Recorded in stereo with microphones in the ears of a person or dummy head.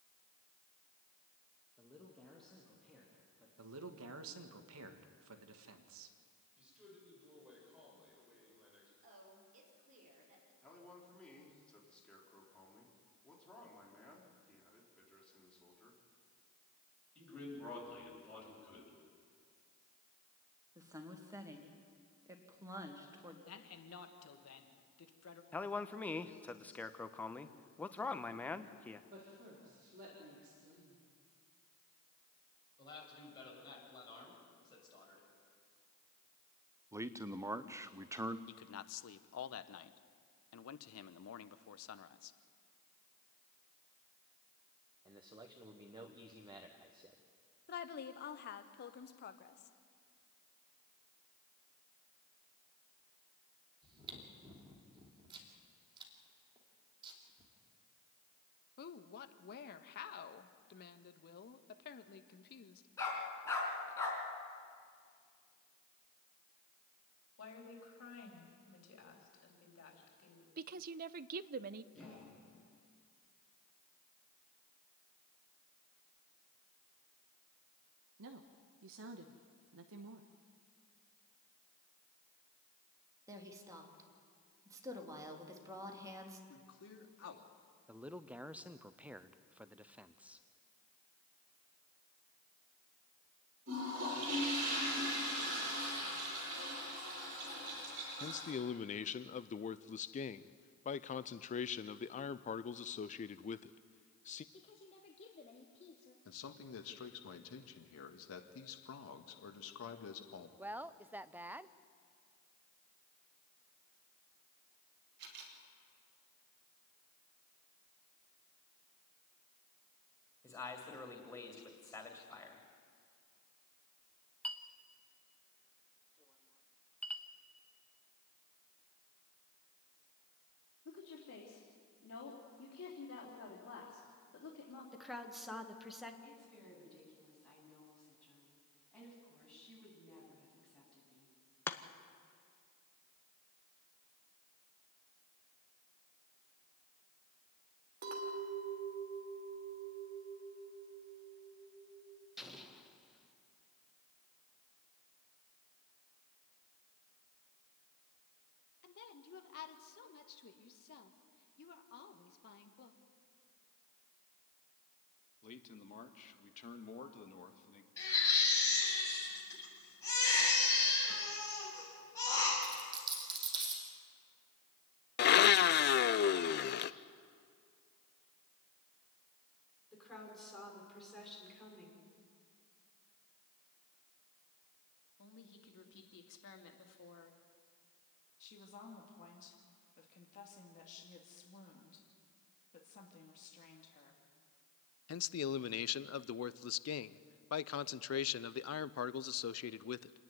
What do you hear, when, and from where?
1.8 s a man speaking: 5° left (ahead or behind), 2 m
3.6 s a man speaking: 80° right, 1.7 m
6.6 s a man speaking: 5° right (ahead or behind), 7 m
9.0 s a woman speaking: 40° right (ahead or behind), 5 m
10.6 s a man speaking: 10° left (ahead or behind), 4 m
17.1 s a man speaking: 5° left (ahead or behind), 9.5 m
20.8 s a woman speaking: 15° right (ahead or behind), 2 m
23.5 s a man speaking: 85° left, 2 m
25.5 s a man speaking: 10° left (ahead or behind), 0.9 m
29.1 s a woman speaking: 45° right (ahead or behind), 3.5 m
32.8 s a man speaking: 25° left (ahead or behind), 7 m
36.9 s a man speaking: 15° right (ahead or behind), 0.7 m
38.5 s a man speaking: 85° left, 1.0 m
45.0 s a man speaking: 20° right (ahead or behind), 1.2 m
47.7 s a woman speaking: 55° left (ahead or behind), 1.3 m
53.8 s chewing: 25° right (ahead or behind), 2.5 m
58.8 s a woman speaking: 55° left (ahead or behind), 1.2 m
63.0 s a dog barking: 15° left (ahead or behind), 4 m
67.4 s a woman speaking: 85° left, 4 m
70.6 s a woman speaking: 50° right (ahead or behind), 0.6 m
71.9 s a thud: centre (ahead or behind), 9.5 m
78.2 s a woman speaking: 65° right (ahead or behind), 1.0 m
83.3 s a woman speaking: 15° right (ahead or behind), 2.5 m
86.5 s a man speaking: 80° left, 2.5 m
87.9 s a man speaking: 5° right (ahead or behind), 0.6 m
93.7 s a toilet flushing: 45° right (ahead or behind), 9.5 m
98.2 s a man speaking: 40° left (ahead or behind), 0.5 m
104.5 s a woman speaking: 35° left (ahead or behind), 1.3 m
106.2 s a man speaking: 75° left (ahead or behind), 1.6 m
110.6 s a woman speaking: 10° right (ahead or behind), 0.5 m
115.2 s a camera shutter: 55° right (ahead or behind), 3.5 m
120.4 s a man speaking: 15° left (ahead or behind), 2.5 m
124.4 s a clink: 10° left (ahead or behind), 0.8 m
130.8 s a woman speaking: 80° left, 3.5 m
134.9 s a woman speaking: centre (ahead or behind), 1.8 m
136.2 s a woman speaking: 5° left (ahead or behind), 9.5 m
141.7 s chopping: 10° left (ahead or behind), 0.8 m
148.0 s a clink: 50° right (ahead or behind), 2.5 m
152.4 s an explosion: centre (ahead or behind), 1.6 m
158.8 s a woman speaking: 55° left (ahead or behind), 1.5 m
165.4 s a man speaking: 40° left (ahead or behind), 1.4 m
168.0 s a baby crying: 20° left (ahead or behind), 8 m
172.6 s a dropped coin: 25° right (ahead or behind), 4 m
175.2 s a blender: 50° left (ahead or behind), 0.5 m
179.9 s a woman speaking: 5° left (ahead or behind), 6 m
185.2 s a woman speaking: 75° left (ahead or behind), 2.5 m
188.4 s a woman speaking: 45° left (ahead or behind), 2.5 m
195.1 s a man speaking: 80° left, 0.7 m